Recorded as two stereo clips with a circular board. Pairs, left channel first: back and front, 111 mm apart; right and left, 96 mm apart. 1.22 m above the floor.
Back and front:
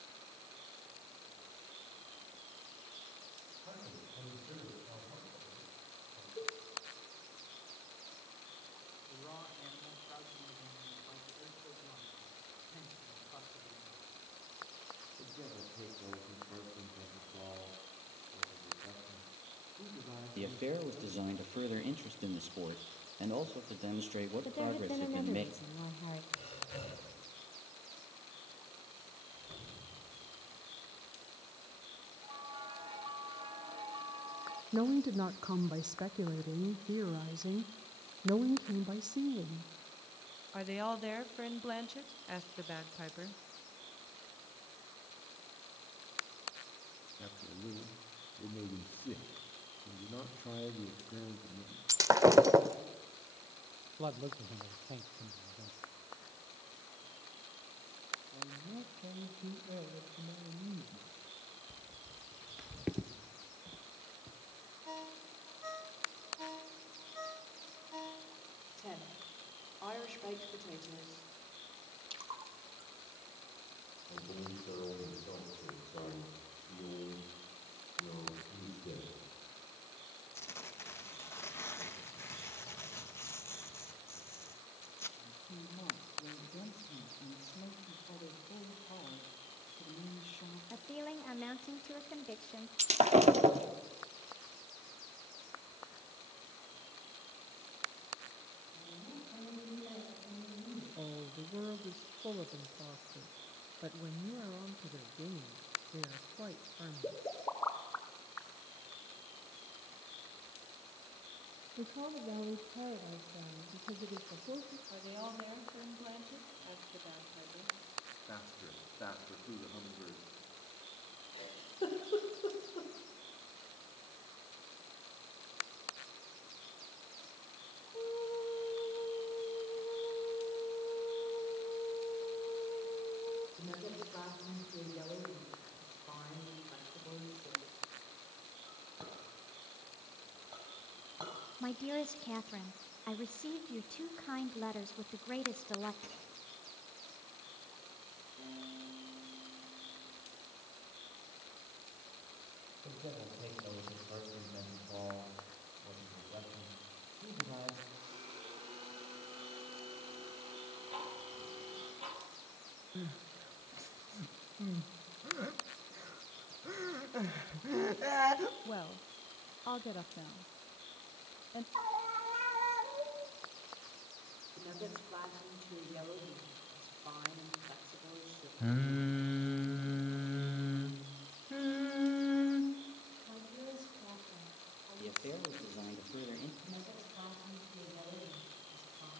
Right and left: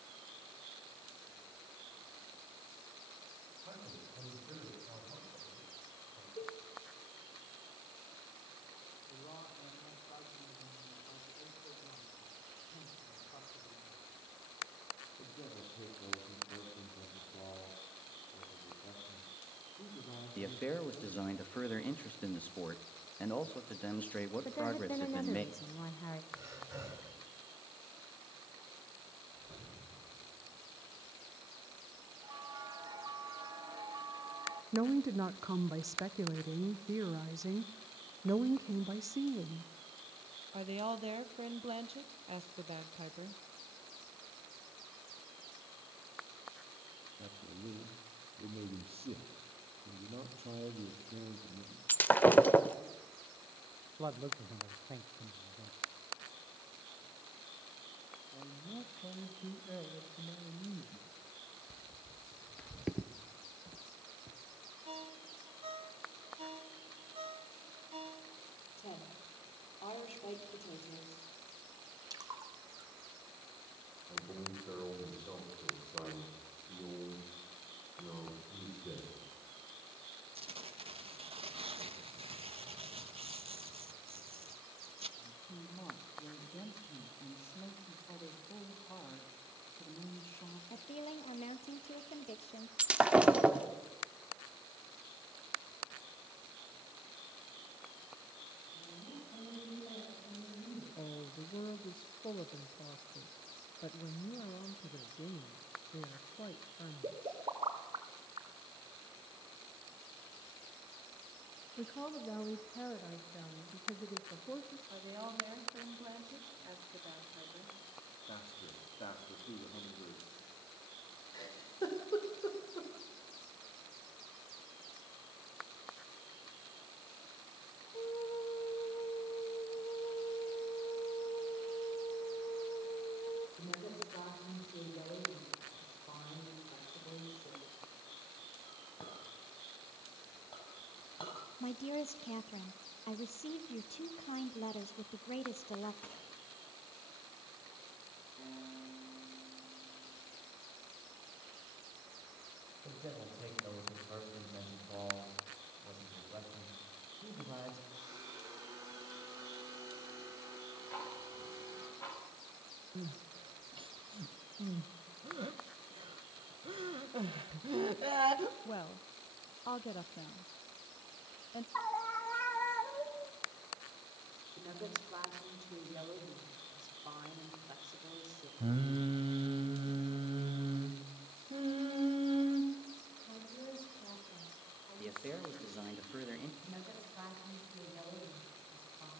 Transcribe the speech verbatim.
Raw animal frozen within like earthquake monster. Hence the custody. It's never take local persons as a fall or the reduction. The affair was designed to further interest in the sport and also to demonstrate what but progress had been, had been made. Reason why Harry Knowing did not come by speculating, theorizing. Knowing came by seeing. Are they all there, friend Blanchett? Asked the bagpiper. After a little, they made him sick and did not try the experiment of making. Blood looked at him with a faint tingling against him. I'm not trying to add to my amusement. ten. Irish baked potatoes. I'm convinced Errol himself killed Simon. No, no, he's dead. King Mark rose against him and smote each other full hard, for the moon shone. A feeling amounting to a conviction. Oh, the world is full of impostors, but when you are on to their game, they are quite harmless. We call the valley Paradise Valley because it is the horses. Are they all there, friend Blanchett? Asked the bagpiper. Faster, faster flew the hummingbird. The magnet slaps into a yellow ink, as fine and flexible as silk. My dearest Catherine, I received your two kind letters with the greatest delight. The devil take those who first invented balls, was his reflection. Who divides? Well, I'll get up now. And the nuggets flattened to a yellow bead, as fine and flexible as silk. My dearest Catherine, I the affair was designed to further in nuggets flattened to a yellow bead, as fine.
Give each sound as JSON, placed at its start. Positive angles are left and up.
{"t": 3.6, "sound": "a man speaking", "azimuth_deg": 40, "distance_m": 6.5}
{"t": 6.4, "sound": "a cowbell", "azimuth_deg": -115, "distance_m": 2.5}
{"t": 9.1, "sound": "a man speaking", "azimuth_deg": -110, "distance_m": 4.0}
{"t": 15.2, "sound": "a man speaking", "azimuth_deg": -60, "distance_m": 2.5}
{"t": 20.4, "sound": "a man speaking", "azimuth_deg": -15, "distance_m": 1.3}
{"t": 24.4, "sound": "a woman speaking", "azimuth_deg": -150, "distance_m": 1.1}
{"t": 26.3, "sound": "breathing", "azimuth_deg": 150, "distance_m": 4.0}
{"t": 29.4, "sound": "a whoosh", "azimuth_deg": 45, "distance_m": 4.0}
{"t": 32.2, "sound": "a bell", "azimuth_deg": 45, "distance_m": 1.3}
{"t": 34.7, "sound": "a woman speaking", "azimuth_deg": 45, "distance_m": 0.6}
{"t": 40.5, "sound": "a woman speaking", "azimuth_deg": 85, "distance_m": 0.9}
{"t": 47.2, "sound": "a man speaking", "azimuth_deg": 105, "distance_m": 1.6}
{"t": 51.9, "sound": "breaking glass", "azimuth_deg": -30, "distance_m": 1.0}
{"t": 54.0, "sound": "a man speaking", "azimuth_deg": 40, "distance_m": 0.6}
{"t": 58.3, "sound": "a man speaking", "azimuth_deg": 0, "distance_m": 1.3}
{"t": 61.7, "sound": "footsteps", "azimuth_deg": -105, "distance_m": 1.7}
{"t": 64.8, "sound": "a ringtone", "azimuth_deg": 65, "distance_m": 3.0}
{"t": 68.8, "sound": "a woman speaking", "azimuth_deg": -90, "distance_m": 3.0}
{"t": 72.1, "sound": "a splash", "azimuth_deg": 40, "distance_m": 2.5}
{"t": 74.1, "sound": "a man speaking", "azimuth_deg": -170, "distance_m": 6.0}
{"t": 80.3, "sound": "tearing paper", "azimuth_deg": 110, "distance_m": 1.4}
{"t": 85.2, "sound": "a woman speaking", "azimuth_deg": -155, "distance_m": 2.0}
{"t": 90.7, "sound": "a woman speaking", "azimuth_deg": -95, "distance_m": 1.1}
{"t": 92.8, "sound": "breaking glass", "azimuth_deg": 10, "distance_m": 1.5}
{"t": 98.7, "sound": "a man speaking", "azimuth_deg": -85, "distance_m": 10.0}
{"t": 101.0, "sound": "a woman speaking", "azimuth_deg": -60, "distance_m": 0.9}
{"t": 107.0, "sound": "a pop", "azimuth_deg": 115, "distance_m": 2.5}
{"t": 111.8, "sound": "a woman speaking", "azimuth_deg": -15, "distance_m": 1.4}
{"t": 114.9, "sound": "a woman speaking", "azimuth_deg": 40, "distance_m": 3.5}
{"t": 118.3, "sound": "a man speaking", "azimuth_deg": -115, "distance_m": 3.0}
{"t": 121.3, "sound": "a giggle", "azimuth_deg": -140, "distance_m": 3.5}
{"t": 127.9, "sound": "a flute", "azimuth_deg": -130, "distance_m": 0.7}
{"t": 133.6, "sound": "a woman speaking", "azimuth_deg": -105, "distance_m": 5.5}
{"t": 138.7, "sound": "a clink", "azimuth_deg": -55, "distance_m": 6.5}
{"t": 141.6, "sound": "a woman speaking", "azimuth_deg": -100, "distance_m": 1.0}
{"t": 146.0, "sound": "a dropped coin", "azimuth_deg": -15, "distance_m": 6.0}
{"t": 148.4, "sound": "a piano", "azimuth_deg": 0, "distance_m": 6.0}
{"t": 152.8, "sound": "a man speaking", "azimuth_deg": 30, "distance_m": 5.5}
{"t": 157.9, "sound": "a blender", "azimuth_deg": 30, "distance_m": 8.5}
{"t": 160.9, "sound": "ticking", "azimuth_deg": -25, "distance_m": 5.5}
{"t": 162.9, "sound": "crying", "azimuth_deg": 65, "distance_m": 1.1}
{"t": 168.7, "sound": "a woman speaking", "azimuth_deg": -130, "distance_m": 0.6}
{"t": 171.7, "sound": "a scream", "azimuth_deg": -20, "distance_m": 2.5}
{"t": 174.6, "sound": "a woman speaking", "azimuth_deg": 40, "distance_m": 3.5}
{"t": 178.6, "sound": "singing", "azimuth_deg": 95, "distance_m": 1.9}
{"t": 183.3, "sound": "a woman speaking", "azimuth_deg": -50, "distance_m": 6.5}
{"t": 185.0, "sound": "a man speaking", "azimuth_deg": 180, "distance_m": 2.0}
{"t": 186.6, "sound": "a woman speaking", "azimuth_deg": 15, "distance_m": 8.5}